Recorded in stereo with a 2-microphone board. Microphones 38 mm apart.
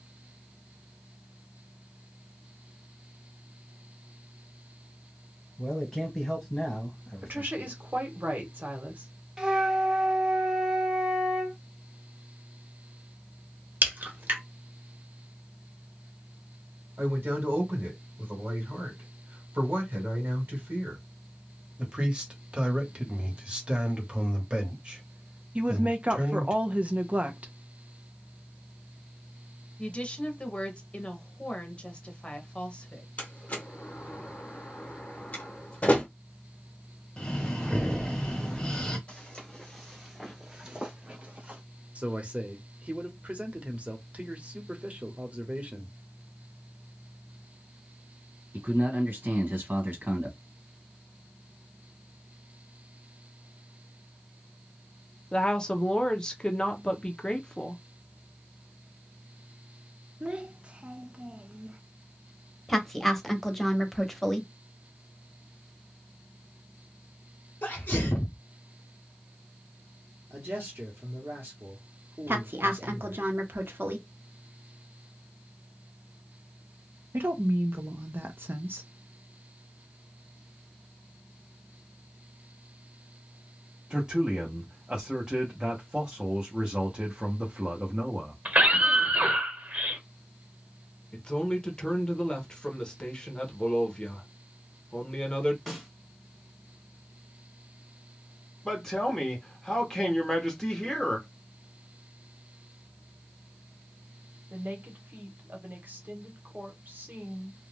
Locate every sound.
5.6 s a man speaking: 10° left (ahead or behind), 1.4 m
7.2 s a woman speaking: 50° right (ahead or behind), 1.1 m
9.4 s a flute: 20° right (ahead or behind), 0.8 m
13.8 s a crack: 50° right (ahead or behind), 1.0 m
17.0 s a man speaking: 50° right (ahead or behind), 1.4 m
21.8 s a man speaking: 25° right (ahead or behind), 1.2 m
25.6 s a woman speaking: 35° right (ahead or behind), 0.5 m
29.8 s a woman speaking: 25° left (ahead or behind), 0.8 m
33.2 s a door slam: 35° left (ahead or behind), 0.9 m
37.2 s breathing: 20° left (ahead or behind), 1.0 m
39.1 s footsteps: 25° left (ahead or behind), 1.6 m; by 41.6 s 40° right (ahead or behind), 1.9 m
42.0 s a man speaking: 35° right (ahead or behind), 0.9 m
48.5 s a man speaking: 55° right (ahead or behind), 1.6 m
55.3 s a woman speaking: 20° left (ahead or behind), 0.5 m
60.2 s a child speaking: 30° right (ahead or behind), 0.5 m
62.7 s a woman speaking: 5° left (ahead or behind), 0.7 m
67.6 s a sneeze: 65° left (ahead or behind), 0.7 m
70.3 s a man speaking: 55° right (ahead or behind), 1.1 m
72.3 s a woman speaking: 65° right (ahead or behind), 0.8 m
77.1 s a woman speaking: 65° right (ahead or behind), 0.6 m
83.9 s a man speaking: 20° right (ahead or behind), 0.8 m
88.5 s a scream: 40° right (ahead or behind), 1.1 m
91.1 s a man speaking: 20° left (ahead or behind), 0.8 m
95.7 s a snare drum: 5° right (ahead or behind), 1.8 m
98.7 s a man speaking: 5° left (ahead or behind), 0.9 m
104.5 s a woman speaking: 50° right (ahead or behind), 1.1 m